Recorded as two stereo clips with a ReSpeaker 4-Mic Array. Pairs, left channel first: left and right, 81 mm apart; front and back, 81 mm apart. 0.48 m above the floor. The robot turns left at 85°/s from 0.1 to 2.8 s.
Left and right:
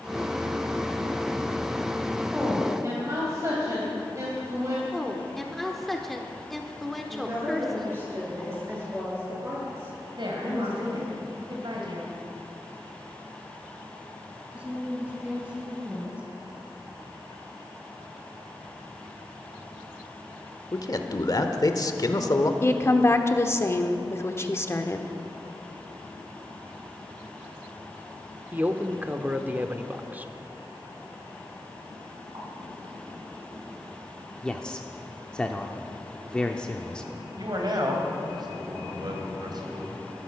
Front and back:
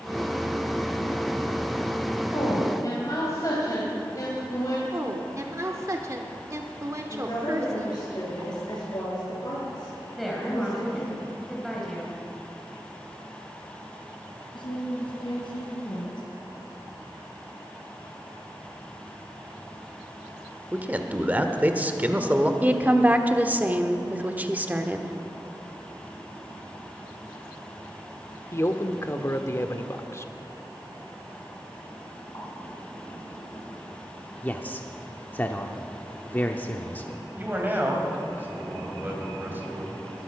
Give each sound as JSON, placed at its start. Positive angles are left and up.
{"t": 2.3, "sound": "a woman speaking", "azimuth_deg": 0, "distance_m": 3.5}
{"t": 4.9, "sound": "a woman speaking", "azimuth_deg": 180, "distance_m": 1.1}
{"t": 7.1, "sound": "a woman speaking", "azimuth_deg": -30, "distance_m": 7.5}
{"t": 10.2, "sound": "a woman speaking", "azimuth_deg": -90, "distance_m": 2.5}
{"t": 14.5, "sound": "a woman speaking", "azimuth_deg": -15, "distance_m": 3.5}
{"t": 20.7, "sound": "a man speaking", "azimuth_deg": 115, "distance_m": 1.2}
{"t": 22.6, "sound": "a woman speaking", "azimuth_deg": 125, "distance_m": 1.1}
{"t": 28.5, "sound": "a man speaking", "azimuth_deg": -30, "distance_m": 0.9}
{"t": 32.3, "sound": "a pop", "azimuth_deg": -45, "distance_m": 6.0}
{"t": 34.4, "sound": "a man speaking", "azimuth_deg": 25, "distance_m": 0.7}
{"t": 37.4, "sound": "a man speaking", "azimuth_deg": -115, "distance_m": 3.0}